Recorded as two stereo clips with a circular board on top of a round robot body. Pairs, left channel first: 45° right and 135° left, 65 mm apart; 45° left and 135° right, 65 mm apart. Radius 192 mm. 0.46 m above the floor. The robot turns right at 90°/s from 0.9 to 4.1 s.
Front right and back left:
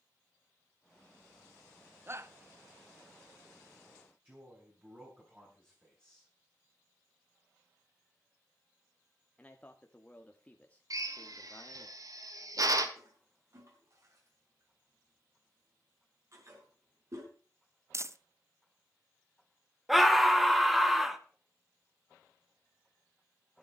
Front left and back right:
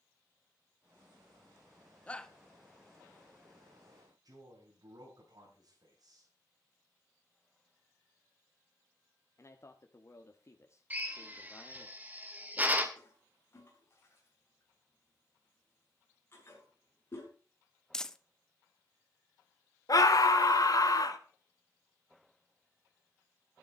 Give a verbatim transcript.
Ah! Joy broke upon his face. And I thought that the world of Phoebus, being divine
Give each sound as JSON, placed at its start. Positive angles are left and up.
{"t": 2.1, "sound": "a shout", "azimuth_deg": 105, "distance_m": 1.6}
{"t": 4.2, "sound": "a man speaking", "azimuth_deg": -155, "distance_m": 4.5}
{"t": 9.4, "sound": "a man speaking", "azimuth_deg": 20, "distance_m": 1.6}
{"t": 10.9, "sound": "a drill", "azimuth_deg": 160, "distance_m": 2.0}
{"t": 13.0, "sound": "a toilet flushing", "azimuth_deg": 95, "distance_m": 5.5}
{"t": 17.9, "sound": "crumpling", "azimuth_deg": 120, "distance_m": 0.8}
{"t": 19.9, "sound": "a scream", "azimuth_deg": 50, "distance_m": 2.0}